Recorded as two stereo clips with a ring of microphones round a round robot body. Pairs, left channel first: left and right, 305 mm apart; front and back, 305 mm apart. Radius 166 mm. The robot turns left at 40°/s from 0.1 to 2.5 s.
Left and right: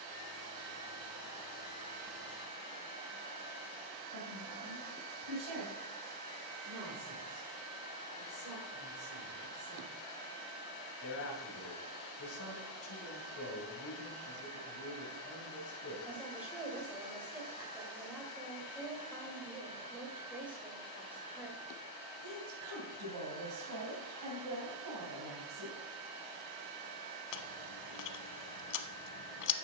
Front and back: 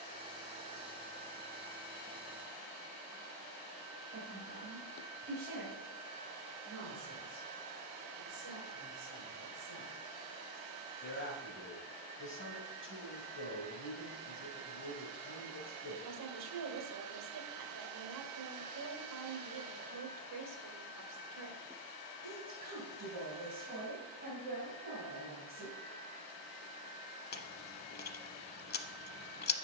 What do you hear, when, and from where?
4.1 s a woman speaking: 120° right, 2.5 m
6.6 s a woman speaking: 150° right, 5.5 m
11.0 s a man speaking: 50° left, 2.5 m
16.1 s a woman speaking: 175° right, 2 m
22.2 s a woman speaking: 120° right, 3.5 m
27.3 s chewing: 60° left, 0.7 m